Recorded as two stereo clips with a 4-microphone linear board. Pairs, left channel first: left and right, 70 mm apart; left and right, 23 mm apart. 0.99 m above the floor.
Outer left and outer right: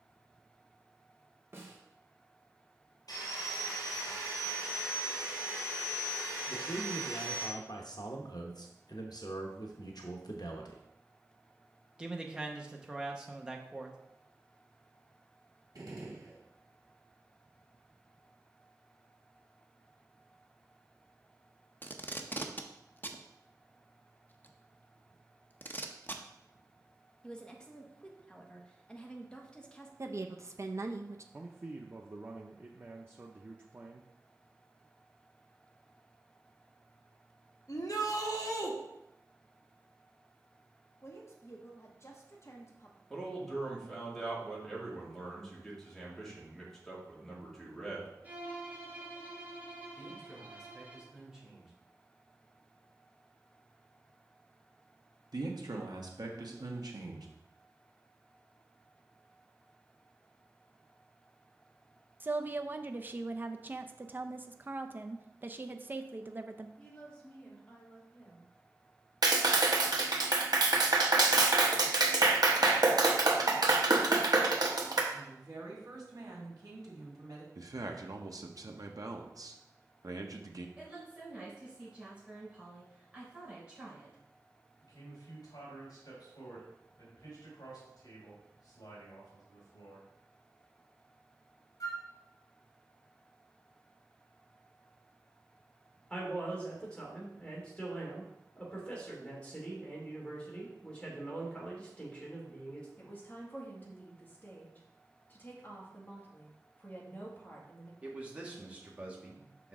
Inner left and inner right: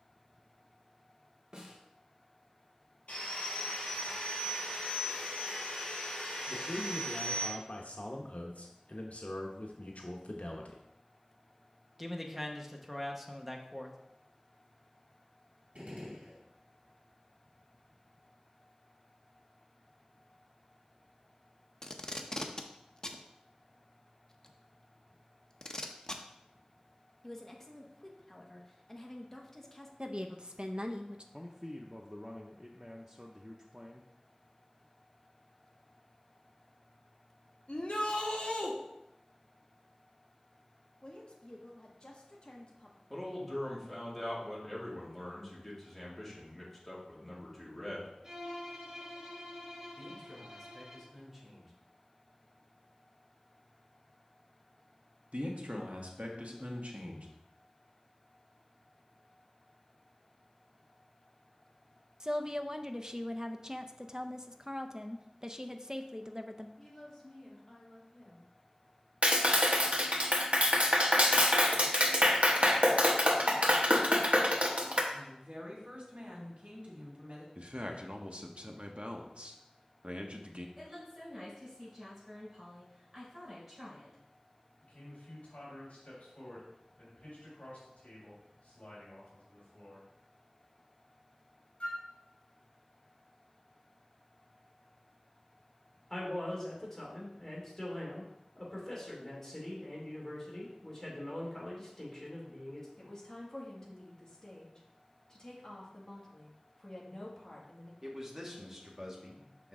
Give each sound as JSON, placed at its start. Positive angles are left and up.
{"t": 1.5, "sound": "a snare drum", "side_deg": -35, "distance_m": 1.5}
{"t": 3.1, "sound": "sawing", "side_deg": 65, "distance_m": 3.5}
{"t": 6.5, "sound": "a man speaking", "side_deg": 80, "distance_m": 0.8}
{"t": 12.0, "sound": "a man speaking", "side_deg": -10, "distance_m": 0.8}
{"t": 15.8, "sound": "a gunshot", "side_deg": -70, "distance_m": 2.5}
{"t": 21.8, "sound": "tape being pulled", "side_deg": 30, "distance_m": 0.6}
{"t": 27.2, "sound": "a woman speaking", "side_deg": 15, "distance_m": 1.1}
{"t": 30.0, "sound": "a woman speaking", "side_deg": -45, "distance_m": 0.7}
{"t": 31.3, "sound": "a man speaking", "side_deg": -30, "distance_m": 0.6}
{"t": 37.7, "sound": "a shout", "side_deg": 60, "distance_m": 1.3}
{"t": 41.0, "sound": "a woman speaking", "side_deg": 40, "distance_m": 1.0}
{"t": 43.1, "sound": "a man speaking", "side_deg": 5, "distance_m": 2.0}
{"t": 48.2, "sound": "a violin", "side_deg": -25, "distance_m": 2.0}
{"t": 50.0, "sound": "a man speaking", "side_deg": -5, "distance_m": 2.5}
{"t": 55.3, "sound": "a man speaking", "side_deg": -80, "distance_m": 1.3}
{"t": 62.2, "sound": "a woman speaking", "side_deg": -30, "distance_m": 0.5}
{"t": 66.8, "sound": "a woman speaking", "side_deg": 15, "distance_m": 2.5}
{"t": 69.2, "sound": "a clap", "side_deg": -75, "distance_m": 1.1}
{"t": 75.1, "sound": "a woman speaking", "side_deg": -70, "distance_m": 2.5}
{"t": 77.5, "sound": "a man speaking", "side_deg": -60, "distance_m": 0.9}
{"t": 80.8, "sound": "a woman speaking", "side_deg": -15, "distance_m": 4.0}
{"t": 84.8, "sound": "a man speaking", "side_deg": 65, "distance_m": 3.5}
{"t": 91.8, "sound": "a flute", "side_deg": 60, "distance_m": 1.4}
{"t": 96.1, "sound": "a man speaking", "side_deg": 15, "distance_m": 2.5}
{"t": 103.0, "sound": "a woman speaking", "side_deg": 25, "distance_m": 1.9}
{"t": 108.0, "sound": "a man speaking", "side_deg": -20, "distance_m": 1.8}